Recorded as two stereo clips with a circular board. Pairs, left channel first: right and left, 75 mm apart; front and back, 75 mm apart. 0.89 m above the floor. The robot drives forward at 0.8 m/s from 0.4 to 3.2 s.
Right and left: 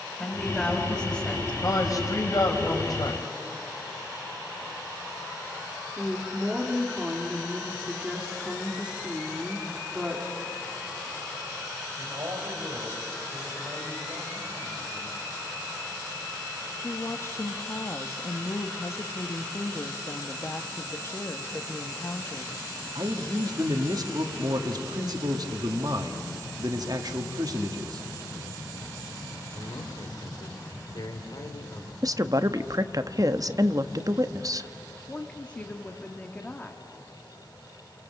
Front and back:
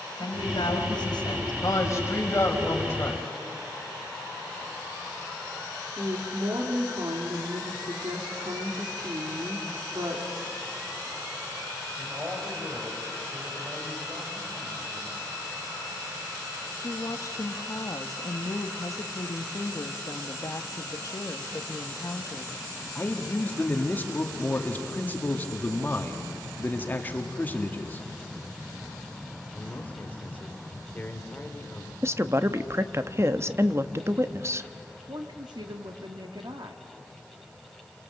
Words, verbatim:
Andy, tá alto esse som. Hi, streamed out wrong track. It's more than kind of you to just come to see me, but in all the world, there is no better time than now. He watched him pause and move hesitating fingers down the backs of the chairs that he encountered. I would read them in this book more as principles of the mind than as actual personages. In most instances, they're entirely of... Mister Butterby pricked up his and looked at the witness. One can see them with the naked eye.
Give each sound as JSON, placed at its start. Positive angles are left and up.
{"t": 0.2, "sound": "a woman speaking", "azimuth_deg": -15, "distance_m": 6.0}
{"t": 1.6, "sound": "a man speaking", "azimuth_deg": -50, "distance_m": 5.0}
{"t": 6.0, "sound": "a woman speaking", "azimuth_deg": 165, "distance_m": 2.5}
{"t": 12.0, "sound": "a man speaking", "azimuth_deg": 130, "distance_m": 5.5}
{"t": 16.8, "sound": "a woman speaking", "azimuth_deg": -40, "distance_m": 1.4}
{"t": 22.9, "sound": "a man speaking", "azimuth_deg": 65, "distance_m": 1.7}
{"t": 29.5, "sound": "a man speaking", "azimuth_deg": -65, "distance_m": 3.0}
{"t": 32.0, "sound": "a woman speaking", "azimuth_deg": 125, "distance_m": 1.0}
{"t": 35.1, "sound": "a woman speaking", "azimuth_deg": -160, "distance_m": 1.6}